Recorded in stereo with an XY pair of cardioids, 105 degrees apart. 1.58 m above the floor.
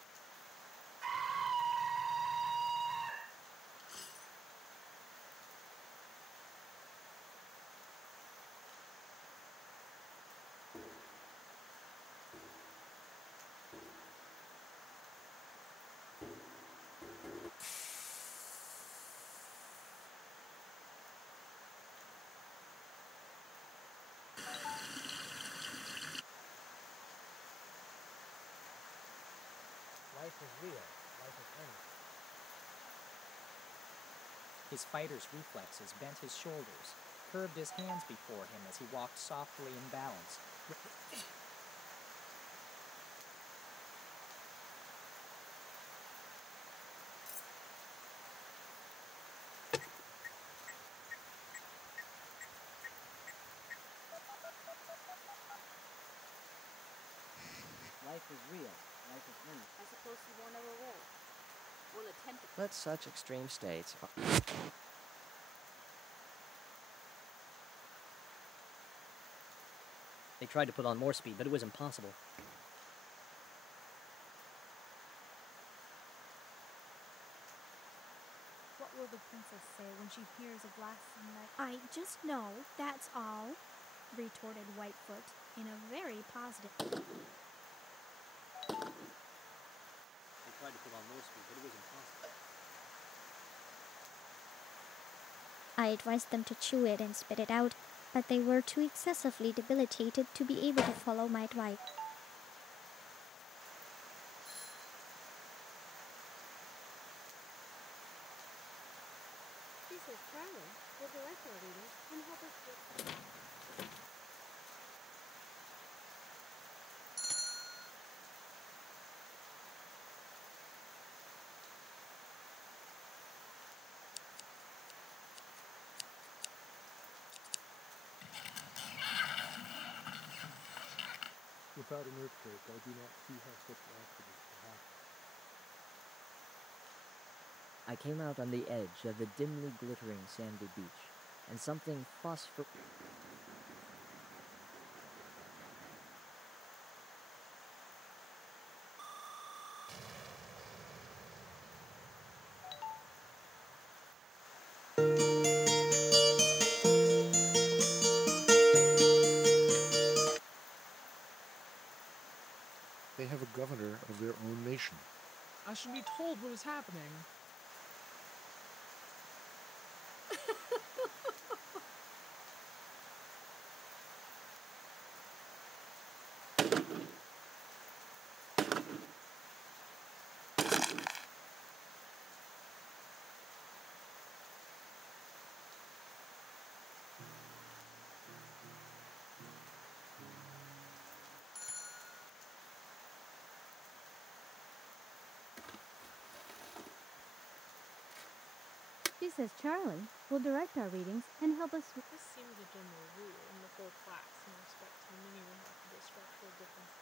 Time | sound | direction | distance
1.0 | a scream | 45° right | ?
3.8 | a dropped coin | 30° left | ?
10.7 | tapping | 10° left | ?
17.6 | a hiss | 40° left | ?
24.4 | a running tap | 5° left | ?
30.1 | a man speaking | 50° left | ?
34.7 | a man speaking | 45° left | ?
40.8 | a sneeze | straight ahead | ?
47.3 | cutlery clinking | 25° left | ?
49.7 | an alarm | 40° left | ?
54.1 | a phone buzzing | 20° left | ?
58.0 | a man speaking | 45° left | ?
59.8 | a woman speaking | 5° left | ?
62.6 | a man speaking | 30° right | ?
64.2 | a whoosh | 55° right | ?
70.4 | a man speaking | 65° left | ?
72.3 | a door slam | 60° right | ?
78.8 | a woman speaking | 50° left | ?
81.6 | a woman speaking | 5° left | ?
86.8 | a gunshot | straight ahead | ?
90.5 | a man speaking | 45° left | ?
92.2 | a cowbell | 25° right | ?
95.8 | a woman speaking | 60° left | ?
100.8 | a gunshot | 55° left | ?
104.5 | a doorbell | 10° left | ?
109.9 | a woman speaking | 30° left | ?
112.9 | a rattle | 60° left | ?
117.2 | a bell | 5° right | ?
124.2 | scissors | 30° left | ?
128.2 | a sliding door | 60° left | ?
131.8 | a man speaking | 35° left | ?
137.9 | a man speaking | 15° right | ?
142.7 | knocking | 50° right | ?
149.0 | an explosion | 45° right | ?
155.0 | a guitar | 10° right | ?
163.2 | a man speaking | 50° right | ?
165.7 | a woman speaking | 5° left | ?
170.3 | a giggle | straight ahead | ?
176.6 | a gunshot | 50° right | ?
180.6 | crumpling | straight ahead | ?
187.2 | a piano | 70° right | ?
191.6 | a bell | 20° left | ?
195.6 | crumpling | 15° right | ?
199.2 | a woman speaking | 30° right | ?
202.1 | a woman speaking | 40° left | ?